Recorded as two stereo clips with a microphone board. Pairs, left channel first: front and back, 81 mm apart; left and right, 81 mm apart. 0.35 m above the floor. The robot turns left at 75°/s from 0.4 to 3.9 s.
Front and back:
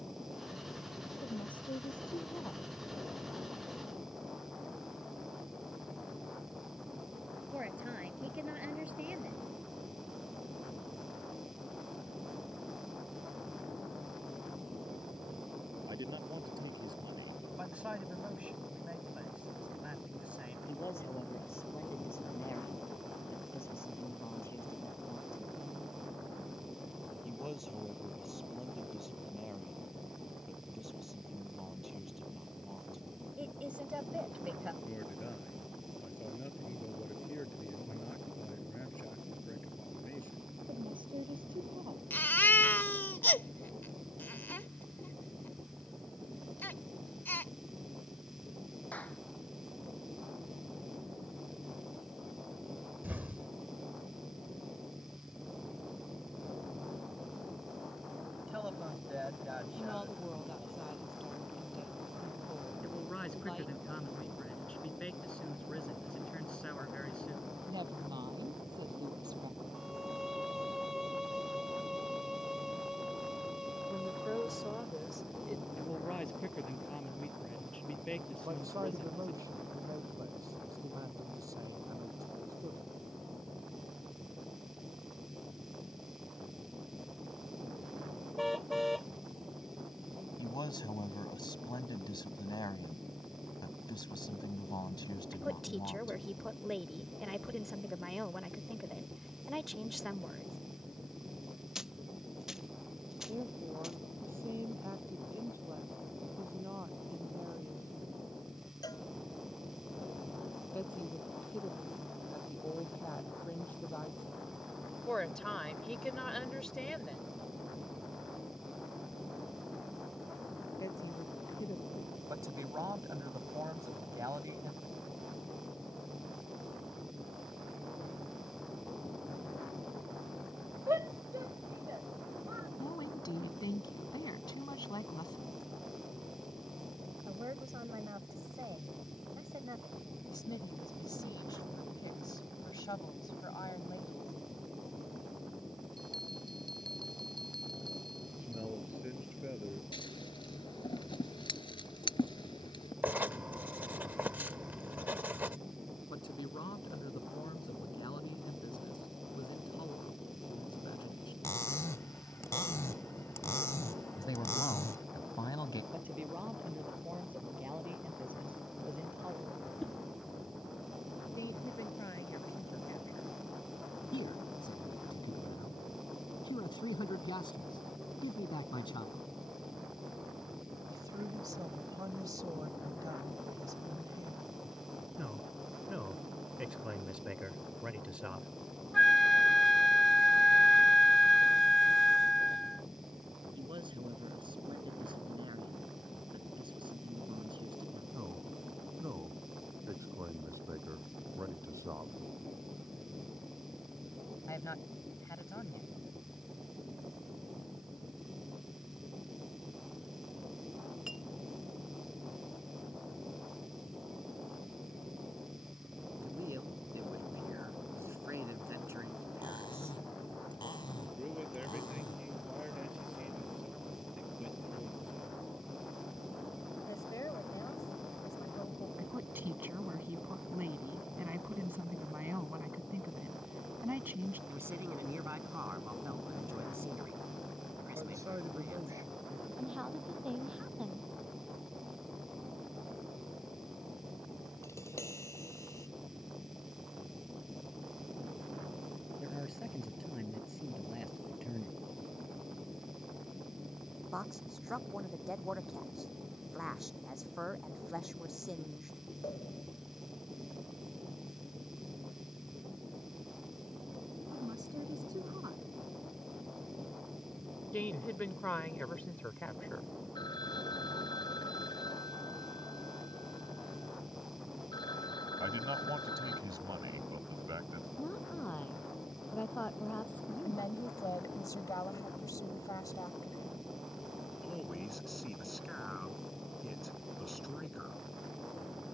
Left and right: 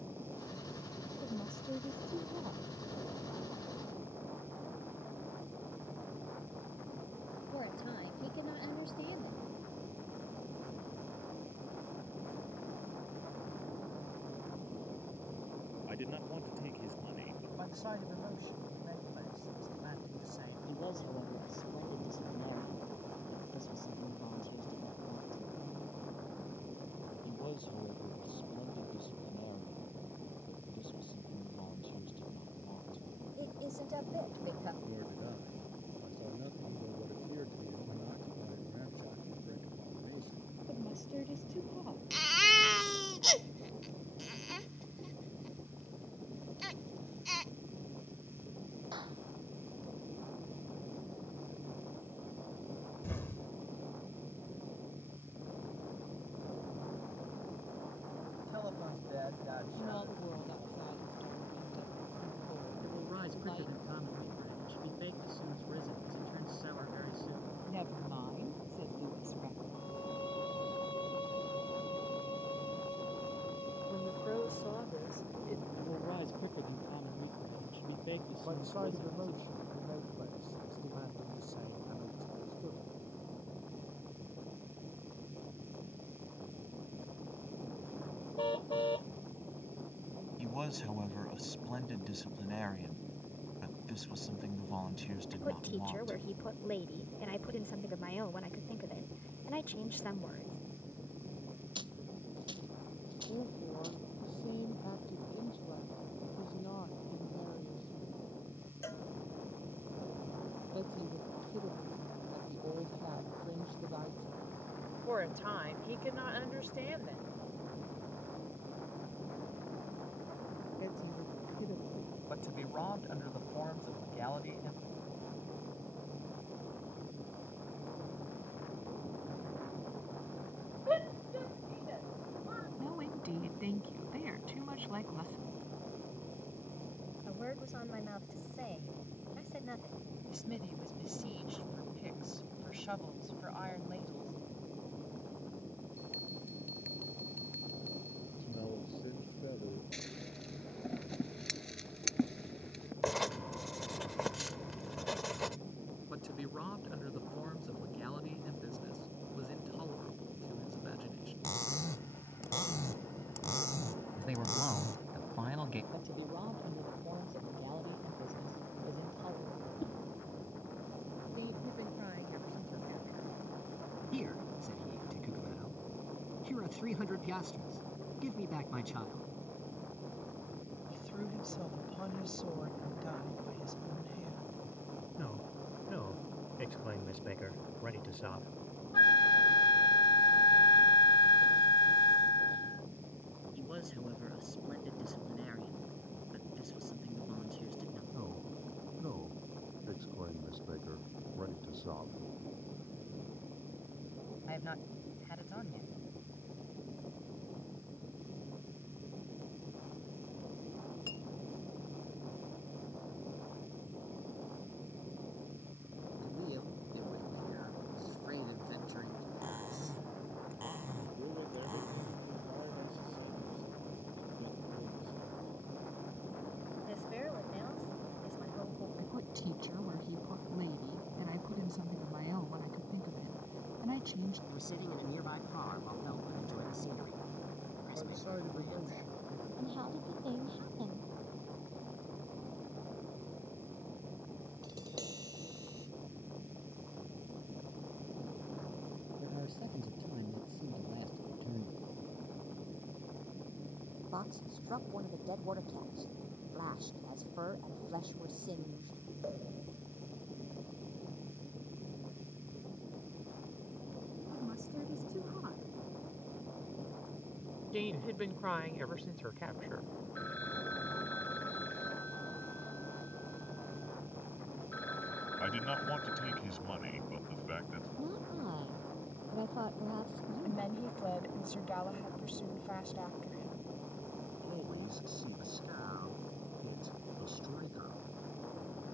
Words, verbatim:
でも、ま、捨てる必要なかったってことか。For a time, he could not understand it. I did not want to take his money. By the side of emotion, he made plans to keep laughing the same. He was, however, slightly discriminating. This was something the volunteers did not want to admit. He was, however, a splendid disciplinarian, but this was something the volunteers did not want to admit. It isn't a bit because... Nor did I. I saw nothing but what appeared to be an unoccupied, ramshackle brick abomination. The mustard is too hot. Telephone's dead. God, meanwhile, the world outside was dark and heavy and cold. It will rise quicker than common wheat bread, and should be baked as soon as risen, as it turns sour very soon. Never mind, said Felix frankly. When the crow saw this, it, it will rise quicker than common wheat bread, and should be baked as soon as risen. By the side of emotion, he made plans, still laughing the same, and made toast of it. He was, however, a splendid disciplinarian, but this was something the volunteers did not want. I put teacher where he put lady, and I put in something of my own when I could think of it, and I changed some words. Therefore, the same active intellect was not in Harriet and Betty. Betty looked pitifully at the old cat cringed with eyesight. For a time, he could not understand them. Betty looked pitifully. But to be robbed under the forms of legality and... No, indeed, thank you. They are too much like lessons. A word was on my mouth to say. I said nothing. The smithy was besieged for picks, for shovels, for iron ladles. The smell of singed feathers. But to be robbed under the forms of legality and business was intolerable to his imagination. As they were blown, the final gate... But to be robbed under the forms of legality and business was intolerable. Dave had been crying ever since her capture. Here, said he to Cucurella, here are three hundred piastres. Give me back my child. He threw himself upon his sword and died by his own hand. No, no, exclaimed Miss Baker, ready to sob. He was, however, a splendid disciplinarian, but this was something the volunteers did not... No, no, exclaimed Miss Baker, ready to sob. I have not had it on yet. William, it would appear, is afraid of venturing to Paris. Through with everything he inquired as to see themselves, except for himself. The affair with him is my whole whole. I put teacher where he put lady, and I put in something of my own when I could think of it, and I changed. They were sitting in a nearby car while Feldman enjoyed the scenery. By the side of emotion, he made... And how did the thing happen? There are seconds of time that seem to last for eternity. Fox struck one of the Deadwater cats, flashed as fur and flesh were singed. The mustard is too hot. Jane had been crying ever since her capture. I did not want to take his money, but the fact that... Not I. But I thought perhaps you... And then he fled, and Sir Galahad pursued fast after him. Always see the scab hit the striker.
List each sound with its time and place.
1.2 s a woman speaking: 35° left; by 2.8 s 85° right
7.5 s a woman speaking: 105° left
15.9 s a man speaking: 145° right
17.6 s a man speaking: 105° right
20.7 s a man speaking: 60° left
27.2 s a man speaking: 95° left
33.4 s a woman speaking: 110° right
34.8 s a man speaking: 65° right
40.7 s a woman speaking: straight behind
42.1 s a baby crying: straight ahead
48.9 s a clap: 70° right
53.0 s an explosion: 125° left
58.4 s a man speaking: 100° right
59.8 s a woman speaking: 90° left
62.8 s a man speaking: 80° right
67.7 s a woman speaking: 145° right
69.7 s a violin: 95° left
73.9 s a woman speaking: 95° left
75.8 s a man speaking: 80° left
78.5 s a man speaking: 135° right
88.4 s a car horn: 90° left
90.4 s a man speaking: straight ahead
95.3 s a woman speaking: 90° left
101.8 s a dropped coin: 95° right
103.3 s a woman speaking: 120° left
108.8 s a cowbell: 35° left
110.7 s a woman speaking: 70° right
115.1 s a woman speaking: 75° right
120.8 s a woman speaking: 45° left
122.3 s a man speaking: 145° left
130.9 s a shout: 150° right
132.8 s a woman speaking: 25° right
137.2 s a woman speaking: 175° left
140.3 s a woman speaking: 10° right
146.0 s a bell: 150° right
148.4 s a man speaking: 110° left
149.9 s scissors: 5° left
153.0 s writing: 175° right
156.1 s a man speaking: 5° left
161.4 s cutlery clinking: 50° left
164.2 s a man speaking: 20° right
165.9 s a man speaking: 110° right
169.8 s a whoosh: 85° left
171.3 s a woman speaking: 50° right
174.1 s a man speaking: 5° right
180.9 s a woman speaking: 170° left
185.2 s a man speaking: 125° left
188.9 s a flute: 85° left
193.6 s a man speaking: 175° right
198.1 s a man speaking: 125° right
204.5 s a man speaking: 45° left
211.1 s a clink: 100° left
216.2 s a man speaking: 125° right
219.4 s cutlery clinking: 25° right
221.2 s a man speaking: 100° right
226.9 s a woman speaking: straight ahead
229.0 s a woman speaking: 115° right
234.5 s a man speaking: 120° left
237.9 s a man speaking: 130° right
239.6 s a woman speaking: 100° right
244.6 s tapping: 55° right
249.2 s a man speaking: 95° right
254.1 s a woman speaking: 95° right
259.2 s a pop: 35° right
264.3 s a woman speaking: 145° right
267.7 s a woman speaking: 15° left
270.1 s a phone ringing: 25° left
275.4 s a man speaking: 170° left
278.0 s a woman speaking: 70° right
280.4 s a woman speaking: 20° left
284.4 s a man speaking: 90° right